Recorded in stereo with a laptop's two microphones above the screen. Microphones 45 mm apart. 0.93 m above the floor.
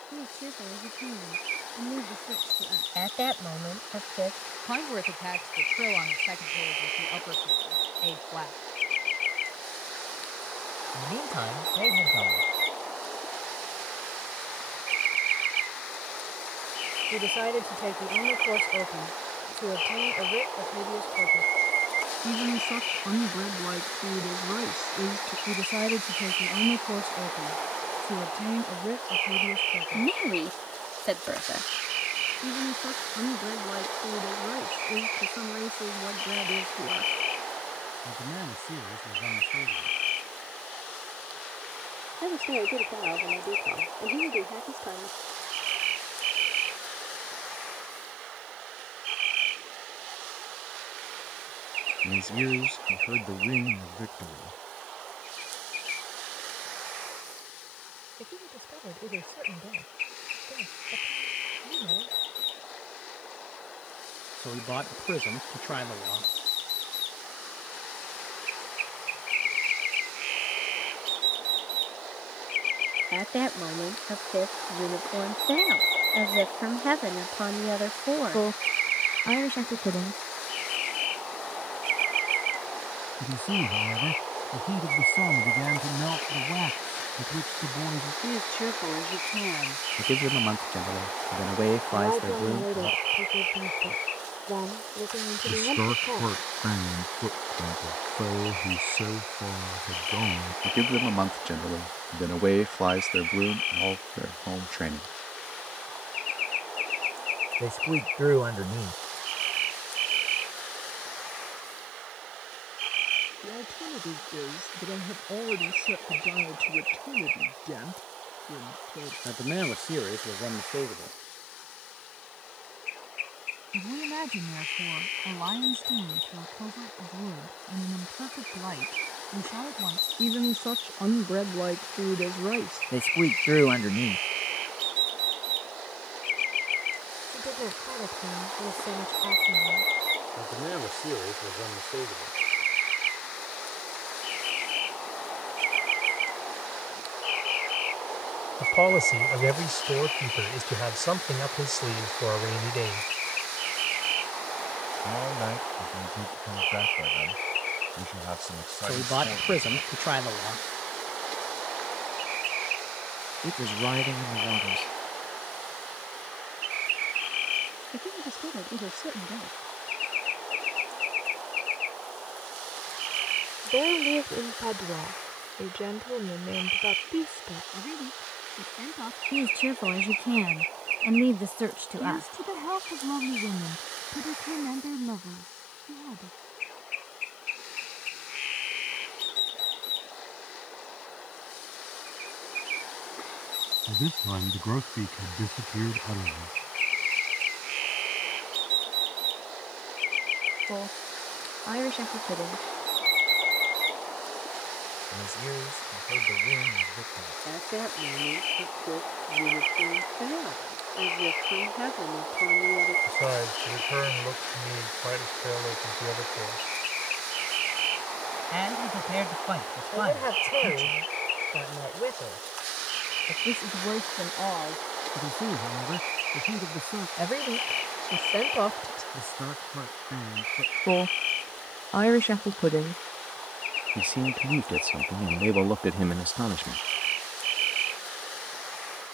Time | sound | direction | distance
0.1 | a woman speaking | 90° right | ?
3.0 | a woman speaking | 20° right (ahead or behind) | ?
4.7 | a woman speaking | 5° left (ahead or behind) | ?
10.9 | a man speaking | 65° right (ahead or behind) | ?
17.1 | a woman speaking | 35° right (ahead or behind) | ?
22.2 | a woman speaking | 15° right (ahead or behind) | ?
25.5 | a woman speaking | 35° right (ahead or behind) | ?
29.9 | a woman speaking | 5° left (ahead or behind) | ?
32.4 | a woman speaking | 35° right (ahead or behind) | ?
38.0 | a man speaking | 70° right (ahead or behind) | ?
42.2 | a woman speaking | 65° right (ahead or behind) | ?
52.0 | a man speaking | 15° left (ahead or behind) | ?
58.2 | a woman speaking | 45° right (ahead or behind) | ?
64.4 | a man speaking | 40° left (ahead or behind) | ?
73.1 | a woman speaking | 40° right (ahead or behind) | ?
78.3 | a woman speaking | 55° left (ahead or behind) | ?
83.2 | a man speaking | 40° left (ahead or behind) | ?
88.2 | a woman speaking | 30° left (ahead or behind) | ?
90.0 | a man speaking | 45° right (ahead or behind) | ?
91.9 | a woman speaking | 50° right (ahead or behind) | ?
95.5 | a man speaking | 45° right (ahead or behind) | ?
100.6 | a man speaking | 15° right (ahead or behind) | ?
107.6 | a man speaking | 80° right | ?
113.4 | a woman speaking | 25° right (ahead or behind) | ?
119.2 | a man speaking | 10° right (ahead or behind) | ?
123.7 | a woman speaking | 65° right (ahead or behind) | ?
130.2 | a woman speaking | 20° right (ahead or behind) | ?
132.9 | a man speaking | 50° left (ahead or behind) | ?
137.3 | a woman speaking | 70° right (ahead or behind) | ?
140.4 | a man speaking | 5° left (ahead or behind) | ?
148.6 | a man speaking | 5° left (ahead or behind) | ?
155.0 | a man speaking | 15° right (ahead or behind) | ?
158.8 | a man speaking | 50° right (ahead or behind) | ?
163.4 | a man speaking | 5° left (ahead or behind) | ?
167.9 | a woman speaking | 20° right (ahead or behind) | ?
173.7 | a woman speaking | 30° right (ahead or behind) | ?
177.7 | a woman speaking | 20° left (ahead or behind) | ?
179.3 | a woman speaking | 40° right (ahead or behind) | ?
182.0 | a woman speaking | 70° right (ahead or behind) | ?
193.9 | a man speaking | 35° left (ahead or behind) | ?
200.7 | a woman speaking | 15° right (ahead or behind) | ?
205.1 | a man speaking | 65° left (ahead or behind) | ?
207.4 | a woman speaking | 10° right (ahead or behind) | ?
213.1 | a man speaking | 55° right (ahead or behind) | ?
218.5 | a man speaking | 20° right (ahead or behind) | ?
219.9 | a man speaking | 80° left | ?
223.4 | a woman speaking | 35° left (ahead or behind) | ?
225.2 | a man speaking | 40° right (ahead or behind) | ?
227.2 | a woman speaking | 20° left (ahead or behind) | ?
229.1 | a man speaking | 55° right (ahead or behind) | ?
230.9 | a woman speaking | 60° left (ahead or behind) | ?
233.9 | a man speaking | 35° right (ahead or behind) | ?